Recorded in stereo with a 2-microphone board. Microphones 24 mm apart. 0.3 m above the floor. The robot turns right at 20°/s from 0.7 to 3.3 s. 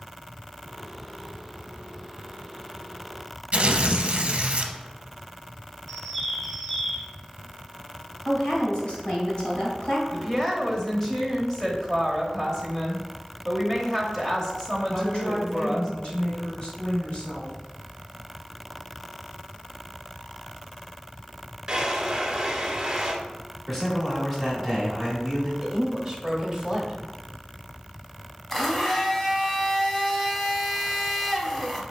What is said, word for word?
Oh, heavens, exclaimed Matilda. Clack. The piano is in tune, said Clara, passing them. But we may have to ask someone I'll to try for us to make her explain herself. For several hours that day, I wielded the English broken fled.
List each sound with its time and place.
3.5 s tearing paper: 50° right (ahead or behind), 0.6 m
5.9 s a bird: centre (ahead or behind), 0.7 m
8.2 s a woman speaking: 45° left (ahead or behind), 1.8 m
10.1 s a woman speaking: 15° left (ahead or behind), 0.9 m
14.9 s a woman speaking: 45° left (ahead or behind), 1.9 m
21.7 s a drawer: 30° right (ahead or behind), 0.9 m
23.7 s a man speaking: 10° left (ahead or behind), 1.2 m
25.6 s a woman speaking: 15° right (ahead or behind), 0.9 m
28.5 s a blender: 5° left (ahead or behind), 0.7 m